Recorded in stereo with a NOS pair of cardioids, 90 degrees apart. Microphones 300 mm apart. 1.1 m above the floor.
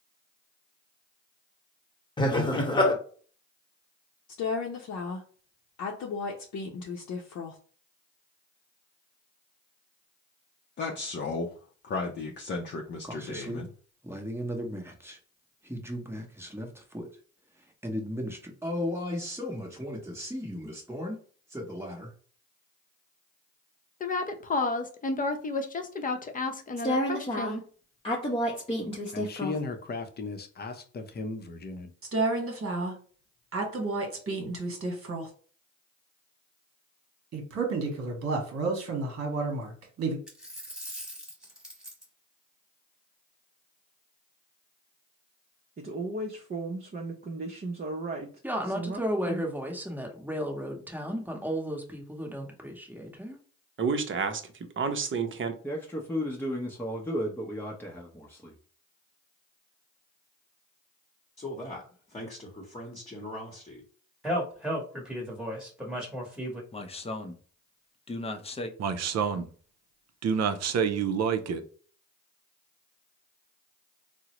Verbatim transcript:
Stir in the flour, add the whites beaten to a stiff froth. That's so, cried the eccentric Mister Damon. Lighting another match, he drew back his left foot and administered. Oh, I so much wanted to see you, Miss Thorne, said the latter. The rabbit paused, and Dorothy was just about to ask another Stir question. Stir in the flour. Add the whites beaten to a stiff froth. And she in her craftiness asked of him, Virginia. Stir in the flour. Add the whites beaten to a stiff froth. A perpendicular bluff rose from the high water mark, leaving... It always forms when the conditions are right. Yeah, not to throw away her voice in that railroad town upon all those people who don't appreciate her. I wish to ask if you honestly can't... The extra food is doing us all good, but we ought to have more sleep. So that, thanks to her friend's generosity. Help, help, repeated the voice, but much more feebly. My son, do not say... My son, do not say you like it.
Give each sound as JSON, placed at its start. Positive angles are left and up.
{"t": 2.2, "sound": "laughter", "azimuth_deg": 15, "distance_m": 1.1}
{"t": 4.3, "sound": "a woman speaking", "azimuth_deg": 60, "distance_m": 0.6}
{"t": 10.8, "sound": "a man speaking", "azimuth_deg": 40, "distance_m": 0.6}
{"t": 13.0, "sound": "a man speaking", "azimuth_deg": -10, "distance_m": 0.8}
{"t": 18.6, "sound": "a man speaking", "azimuth_deg": -10, "distance_m": 0.9}
{"t": 24.0, "sound": "a woman speaking", "azimuth_deg": 25, "distance_m": 0.7}
{"t": 26.8, "sound": "a woman speaking", "azimuth_deg": 20, "distance_m": 0.8}
{"t": 29.1, "sound": "a man speaking", "azimuth_deg": 35, "distance_m": 0.7}
{"t": 32.0, "sound": "a woman speaking", "azimuth_deg": -45, "distance_m": 1.3}
{"t": 37.3, "sound": "a man speaking", "azimuth_deg": -55, "distance_m": 1.1}
{"t": 40.3, "sound": "a dropped coin", "azimuth_deg": -5, "distance_m": 1.3}
{"t": 45.8, "sound": "a woman speaking", "azimuth_deg": -30, "distance_m": 0.6}
{"t": 48.4, "sound": "a woman speaking", "azimuth_deg": -5, "distance_m": 0.9}
{"t": 53.8, "sound": "a man speaking", "azimuth_deg": -40, "distance_m": 0.7}
{"t": 55.6, "sound": "a man speaking", "azimuth_deg": 5, "distance_m": 0.6}
{"t": 61.4, "sound": "a man speaking", "azimuth_deg": 20, "distance_m": 1.0}
{"t": 64.2, "sound": "a man speaking", "azimuth_deg": 0, "distance_m": 1.1}
{"t": 66.7, "sound": "a man speaking", "azimuth_deg": 20, "distance_m": 0.6}
{"t": 68.8, "sound": "a man speaking", "azimuth_deg": -60, "distance_m": 0.5}